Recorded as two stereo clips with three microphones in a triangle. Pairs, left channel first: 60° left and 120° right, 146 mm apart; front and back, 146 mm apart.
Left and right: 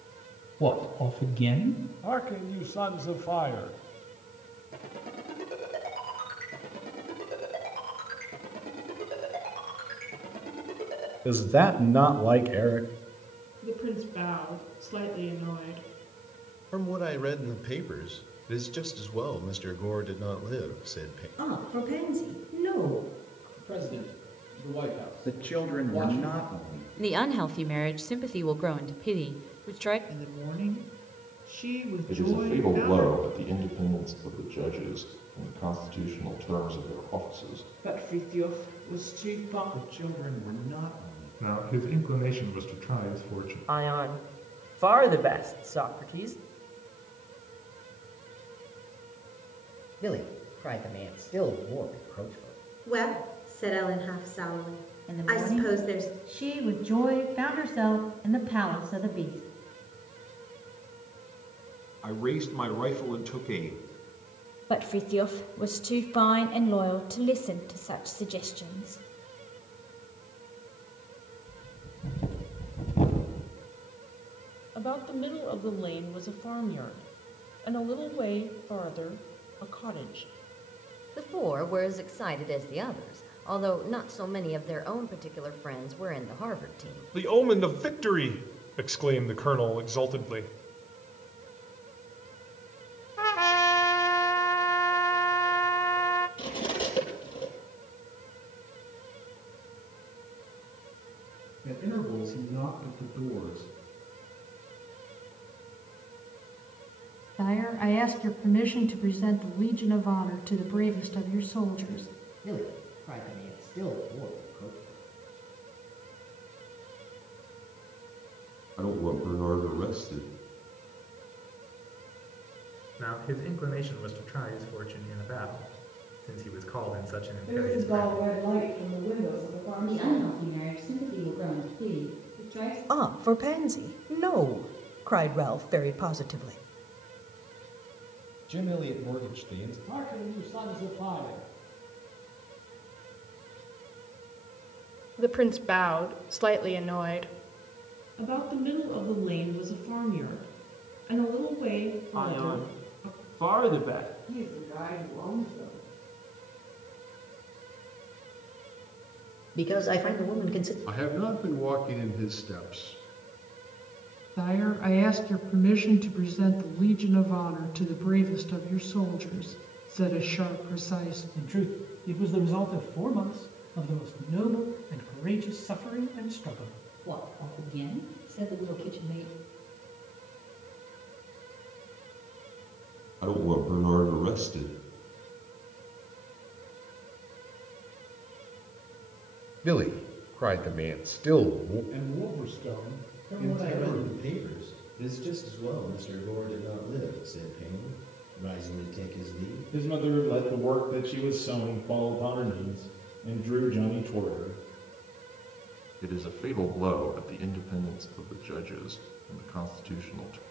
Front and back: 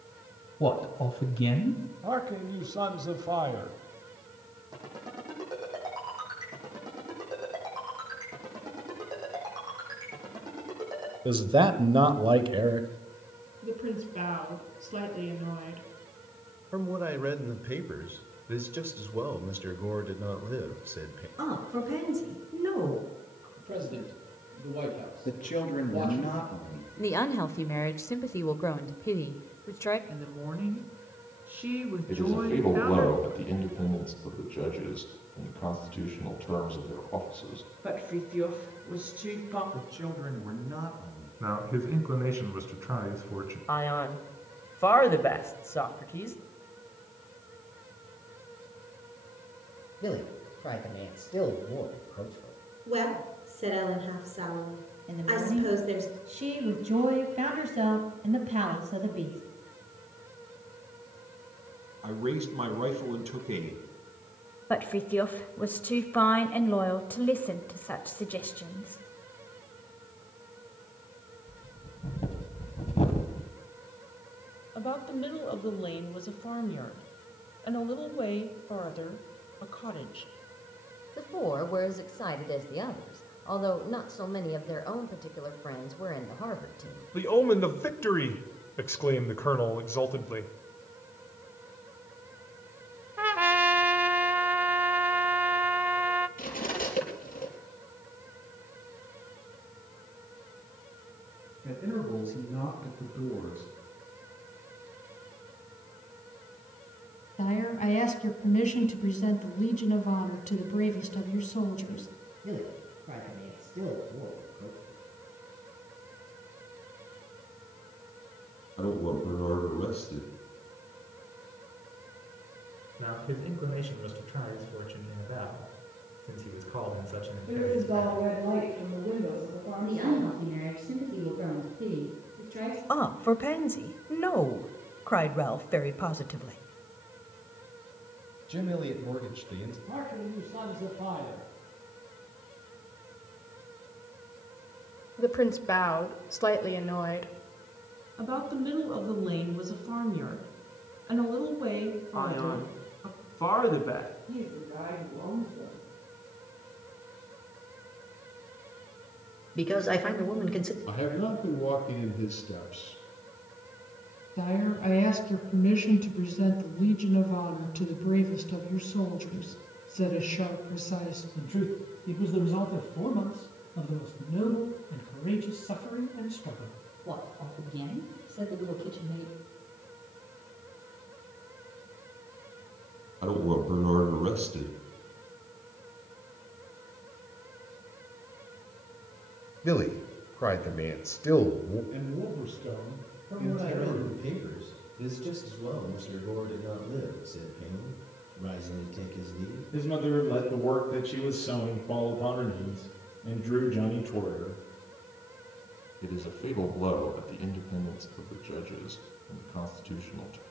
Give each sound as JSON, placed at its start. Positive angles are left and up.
{"t": 0.6, "sound": "a man speaking", "azimuth_deg": 35, "distance_m": 1.7}
{"t": 2.0, "sound": "a man speaking", "azimuth_deg": 125, "distance_m": 1.3}
{"t": 4.7, "sound": "a ringtone", "azimuth_deg": -120, "distance_m": 8.5}
{"t": 11.2, "sound": "a man speaking", "azimuth_deg": 175, "distance_m": 1.0}
{"t": 13.6, "sound": "a woman speaking", "azimuth_deg": -155, "distance_m": 3.5}
{"t": 16.7, "sound": "a man speaking", "azimuth_deg": 140, "distance_m": 1.2}
{"t": 21.4, "sound": "a woman speaking", "azimuth_deg": -115, "distance_m": 6.0}
{"t": 23.6, "sound": "a man speaking", "azimuth_deg": -170, "distance_m": 7.5}
{"t": 25.2, "sound": "a man speaking", "azimuth_deg": -20, "distance_m": 5.0}
{"t": 27.0, "sound": "a woman speaking", "azimuth_deg": -25, "distance_m": 0.8}
{"t": 30.1, "sound": "a woman speaking", "azimuth_deg": -105, "distance_m": 3.0}
{"t": 32.1, "sound": "a man speaking", "azimuth_deg": -80, "distance_m": 7.5}
{"t": 37.8, "sound": "a woman speaking", "azimuth_deg": -100, "distance_m": 6.5}
{"t": 39.7, "sound": "a man speaking", "azimuth_deg": -115, "distance_m": 4.5}
{"t": 41.4, "sound": "a man speaking", "azimuth_deg": -110, "distance_m": 3.0}
{"t": 43.7, "sound": "a man speaking", "azimuth_deg": -60, "distance_m": 1.5}
{"t": 50.0, "sound": "a man speaking", "azimuth_deg": -10, "distance_m": 1.7}
{"t": 52.9, "sound": "a woman speaking", "azimuth_deg": 140, "distance_m": 4.0}
{"t": 55.1, "sound": "a woman speaking", "azimuth_deg": 160, "distance_m": 1.9}
{"t": 62.0, "sound": "a man speaking", "azimuth_deg": 145, "distance_m": 2.5}
{"t": 64.7, "sound": "a woman speaking", "azimuth_deg": 70, "distance_m": 1.1}
{"t": 71.5, "sound": "breathing", "azimuth_deg": 35, "distance_m": 1.8}
{"t": 74.8, "sound": "a woman speaking", "azimuth_deg": 25, "distance_m": 1.4}
{"t": 81.2, "sound": "a woman speaking", "azimuth_deg": -30, "distance_m": 1.0}
{"t": 87.1, "sound": "a man speaking", "azimuth_deg": -25, "distance_m": 1.0}
{"t": 93.2, "sound": "a trumpet", "azimuth_deg": 110, "distance_m": 0.8}
{"t": 96.4, "sound": "cutlery clinking", "azimuth_deg": 5, "distance_m": 4.5}
{"t": 101.6, "sound": "a man speaking", "azimuth_deg": -105, "distance_m": 5.5}
{"t": 107.4, "sound": "a woman speaking", "azimuth_deg": -20, "distance_m": 3.0}
{"t": 112.4, "sound": "a man speaking", "azimuth_deg": 155, "distance_m": 3.0}
{"t": 118.8, "sound": "a man speaking", "azimuth_deg": -40, "distance_m": 3.0}
{"t": 123.0, "sound": "a man speaking", "azimuth_deg": 145, "distance_m": 4.0}
{"t": 127.5, "sound": "a woman speaking", "azimuth_deg": -160, "distance_m": 8.0}
{"t": 129.8, "sound": "a woman speaking", "azimuth_deg": 180, "distance_m": 5.0}
{"t": 132.9, "sound": "a woman speaking", "azimuth_deg": -70, "distance_m": 1.1}
{"t": 138.5, "sound": "a man speaking", "azimuth_deg": -145, "distance_m": 2.0}
{"t": 139.9, "sound": "a man speaking", "azimuth_deg": -160, "distance_m": 3.0}
{"t": 145.2, "sound": "a woman speaking", "azimuth_deg": -40, "distance_m": 1.2}
{"t": 148.2, "sound": "a woman speaking", "azimuth_deg": -120, "distance_m": 3.5}
{"t": 152.2, "sound": "a man speaking", "azimuth_deg": -65, "distance_m": 2.5}
{"t": 154.3, "sound": "a woman speaking", "azimuth_deg": 180, "distance_m": 10.0}
{"t": 159.6, "sound": "a man speaking", "azimuth_deg": 85, "distance_m": 1.6}
{"t": 160.9, "sound": "a man speaking", "azimuth_deg": -35, "distance_m": 4.0}
{"t": 164.4, "sound": "a woman speaking", "azimuth_deg": -20, "distance_m": 4.0}
{"t": 171.3, "sound": "a man speaking", "azimuth_deg": -30, "distance_m": 2.0}
{"t": 177.1, "sound": "a man speaking", "azimuth_deg": -120, "distance_m": 9.0}
{"t": 183.2, "sound": "a man speaking", "azimuth_deg": -145, "distance_m": 3.0}
{"t": 189.6, "sound": "a man speaking", "azimuth_deg": -50, "distance_m": 1.4}
{"t": 191.9, "sound": "a man speaking", "azimuth_deg": -145, "distance_m": 5.5}
{"t": 193.3, "sound": "a man speaking", "azimuth_deg": -140, "distance_m": 7.5}
{"t": 199.7, "sound": "a man speaking", "azimuth_deg": -70, "distance_m": 6.0}
{"t": 206.0, "sound": "a man speaking", "azimuth_deg": -35, "distance_m": 4.0}